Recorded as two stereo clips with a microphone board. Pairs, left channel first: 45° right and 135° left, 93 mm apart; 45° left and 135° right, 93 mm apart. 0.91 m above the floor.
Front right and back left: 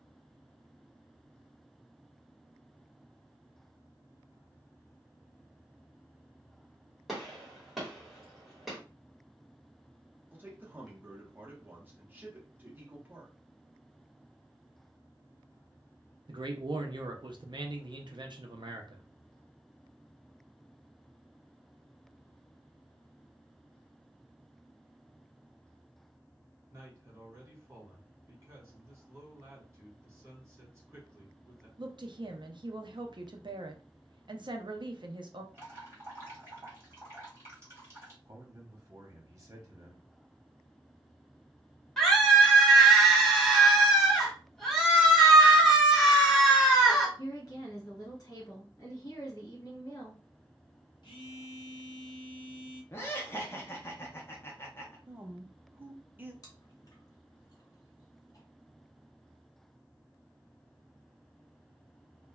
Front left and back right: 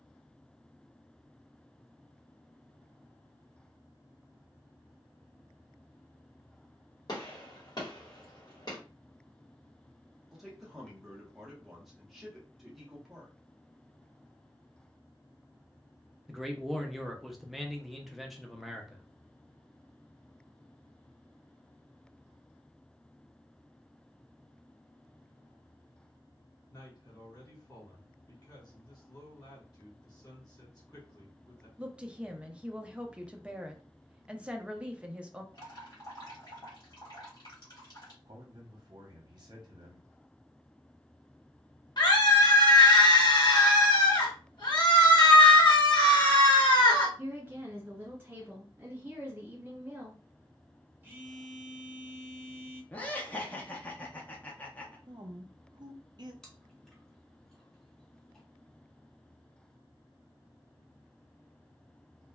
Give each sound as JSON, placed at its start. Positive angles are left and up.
{"t": 7.1, "sound": "a gunshot", "azimuth_deg": 45, "distance_m": 1.3}
{"t": 10.3, "sound": "a man speaking", "azimuth_deg": 140, "distance_m": 0.9}
{"t": 16.3, "sound": "a man speaking", "azimuth_deg": 135, "distance_m": 0.5}
{"t": 26.7, "sound": "a man speaking", "azimuth_deg": 80, "distance_m": 1.4}
{"t": 31.8, "sound": "a woman speaking", "azimuth_deg": 150, "distance_m": 0.5}
{"t": 35.5, "sound": "dripping", "azimuth_deg": 75, "distance_m": 1.4}
{"t": 38.2, "sound": "a man speaking", "azimuth_deg": -175, "distance_m": 1.0}
{"t": 42.0, "sound": "a scream", "azimuth_deg": 40, "distance_m": 1.5}
{"t": 47.2, "sound": "a woman speaking", "azimuth_deg": -75, "distance_m": 1.3}
{"t": 51.0, "sound": "a phone buzzing", "azimuth_deg": -65, "distance_m": 0.8}
{"t": 52.9, "sound": "laughter", "azimuth_deg": -10, "distance_m": 0.6}
{"t": 55.1, "sound": "a woman speaking", "azimuth_deg": -165, "distance_m": 0.6}
{"t": 56.4, "sound": "chewing", "azimuth_deg": -35, "distance_m": 0.8}